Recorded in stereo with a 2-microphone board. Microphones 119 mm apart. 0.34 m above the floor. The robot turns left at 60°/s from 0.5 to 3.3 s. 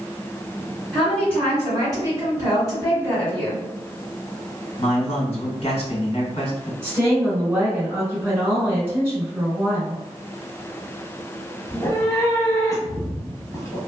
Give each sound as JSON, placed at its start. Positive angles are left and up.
{"t": 0.9, "sound": "a woman speaking", "azimuth_deg": 175, "distance_m": 1.6}
{"t": 4.8, "sound": "a man speaking", "side_deg": 65, "distance_m": 1.8}
{"t": 6.8, "sound": "a woman speaking", "side_deg": -20, "distance_m": 1.4}
{"t": 11.7, "sound": "a cat meowing", "side_deg": 25, "distance_m": 0.8}